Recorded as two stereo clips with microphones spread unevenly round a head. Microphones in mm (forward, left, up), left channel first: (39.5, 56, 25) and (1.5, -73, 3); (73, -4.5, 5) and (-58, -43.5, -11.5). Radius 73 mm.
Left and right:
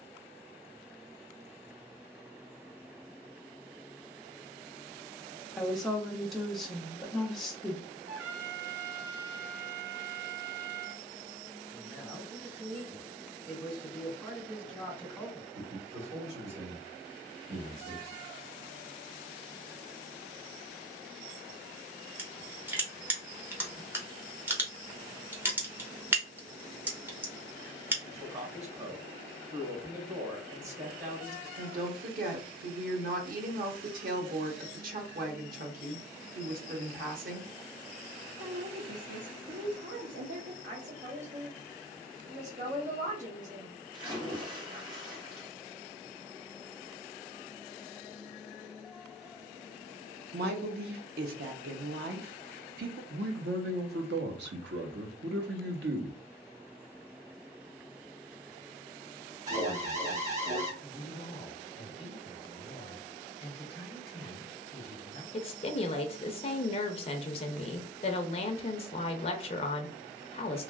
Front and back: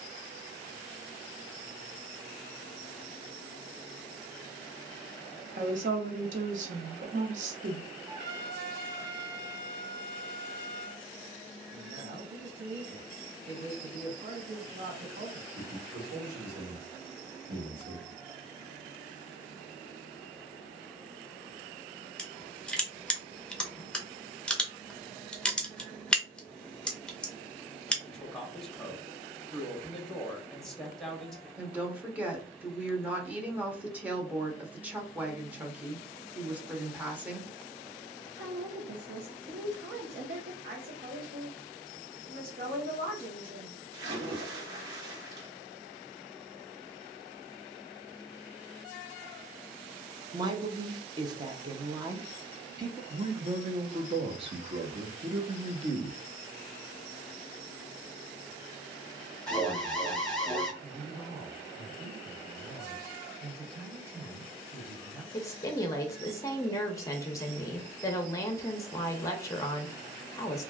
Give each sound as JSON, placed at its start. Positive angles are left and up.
{"t": 5.6, "sound": "a woman speaking", "azimuth_deg": 165, "distance_m": 0.6}
{"t": 8.1, "sound": "a trumpet", "azimuth_deg": -100, "distance_m": 2.0}
{"t": 11.7, "sound": "a man speaking", "azimuth_deg": 165, "distance_m": 1.6}
{"t": 15.6, "sound": "a man speaking", "azimuth_deg": -155, "distance_m": 1.3}
{"t": 22.2, "sound": "crushing", "azimuth_deg": -30, "distance_m": 0.6}
{"t": 28.1, "sound": "a man speaking", "azimuth_deg": -70, "distance_m": 1.3}
{"t": 31.6, "sound": "a woman speaking", "azimuth_deg": -85, "distance_m": 0.9}
{"t": 38.4, "sound": "a woman speaking", "azimuth_deg": -125, "distance_m": 0.8}
{"t": 40.6, "sound": "a woman speaking", "azimuth_deg": -145, "distance_m": 1.1}
{"t": 43.9, "sound": "a splash", "azimuth_deg": -170, "distance_m": 1.1}
{"t": 50.3, "sound": "a woman speaking", "azimuth_deg": -100, "distance_m": 0.7}
{"t": 53.1, "sound": "a man speaking", "azimuth_deg": -115, "distance_m": 0.9}
{"t": 59.5, "sound": "an alarm", "azimuth_deg": -65, "distance_m": 1.4}
{"t": 60.8, "sound": "a man speaking", "azimuth_deg": 120, "distance_m": 0.8}
{"t": 65.3, "sound": "a woman speaking", "azimuth_deg": 70, "distance_m": 0.6}